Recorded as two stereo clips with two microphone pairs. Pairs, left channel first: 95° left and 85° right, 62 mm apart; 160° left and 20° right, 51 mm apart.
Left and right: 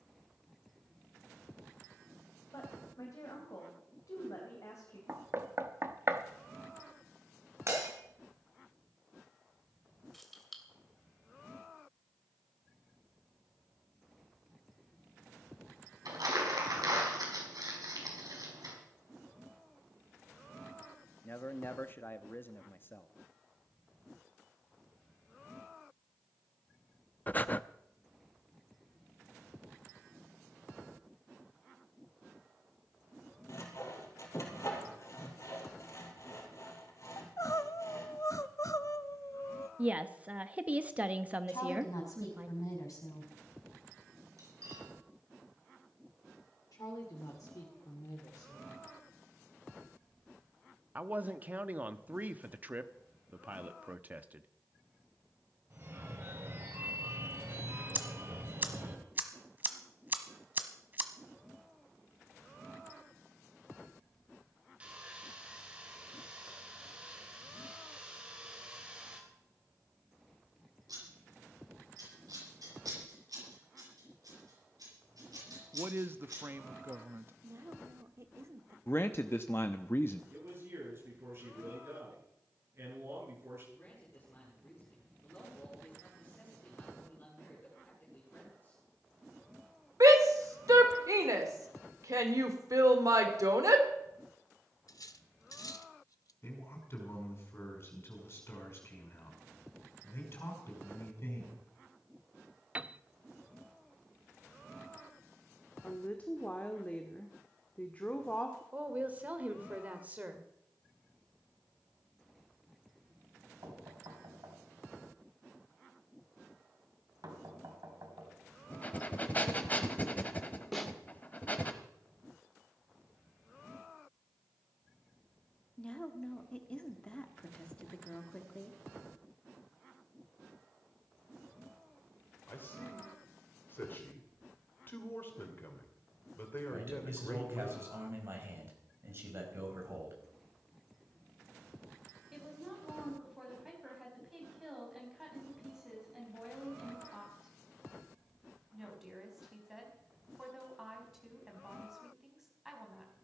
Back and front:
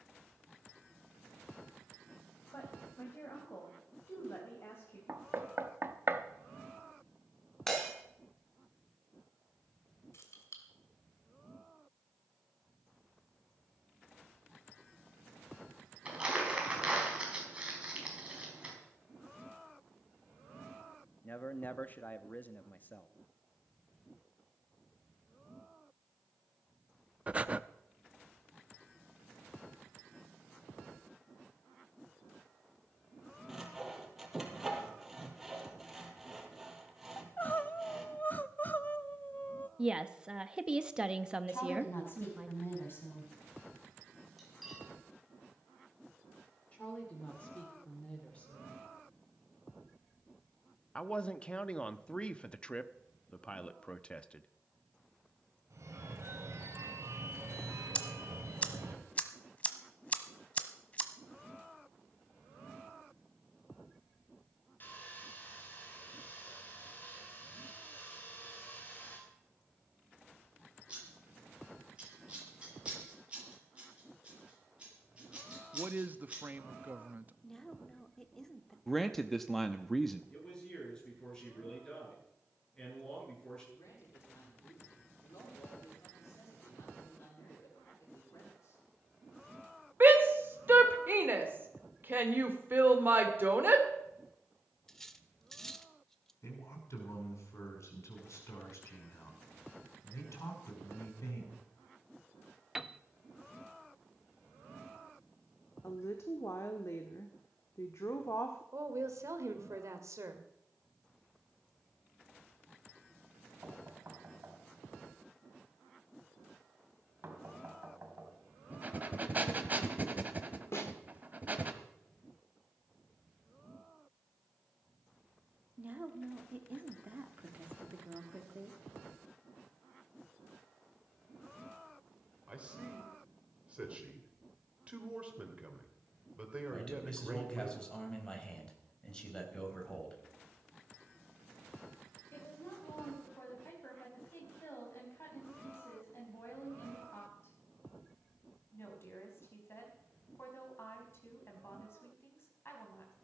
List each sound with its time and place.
2.5 s a woman speaking: 130° left, 3.5 m
5.1 s knocking: 45° right, 1.0 m
7.7 s breaking glass: 120° right, 4.5 m
10.1 s keys jangling: 175° right, 2.5 m
16.1 s crumpling: 90° right, 4.5 m
21.2 s a man speaking: 130° left, 0.8 m
27.3 s breathing: 40° left, 0.5 m
33.5 s sawing: 60° left, 3 m
37.2 s crying: 115° left, 0.6 m
39.8 s a woman speaking: 70° right, 1.0 m
41.5 s a woman speaking: 115° left, 4.5 m
44.4 s cutlery clinking: 110° right, 4.5 m
46.7 s a woman speaking: 95° left, 2.5 m
51.0 s a man speaking: 140° right, 0.8 m
55.7 s a phone ringing: 35° right, 2.5 m
58.0 s ticking: 140° right, 1.3 m
64.8 s sawing: 155° right, 3.5 m
70.9 s scissors: 90° right, 6.5 m
75.7 s a man speaking: 55° right, 0.7 m
77.4 s a woman speaking: 120° right, 1.6 m
78.9 s a man speaking: 80° left, 0.7 m
80.3 s a man speaking: 130° right, 10 m
83.7 s a man speaking: 155° left, 7 m
90.0 s a shout: 65° right, 2.5 m
94.9 s cutlery clinking: 80° left, 1.0 m
96.4 s a man speaking: 145° left, 6 m
102.8 s a piano: 100° right, 0.6 m
105.8 s a woman speaking: 160° left, 1.5 m
108.7 s a woman speaking: 20° right, 2 m
113.6 s knocking: 65° right, 2.5 m
118.7 s breathing: 35° left, 1.4 m
120.7 s a snare drum: 175° right, 1.6 m
125.8 s a woman speaking: 25° left, 1.8 m
132.5 s a man speaking: 40° left, 2.5 m
136.7 s a man speaking: 130° right, 4.5 m
142.3 s a woman speaking: 165° right, 5 m
148.7 s a woman speaking: 165° right, 5 m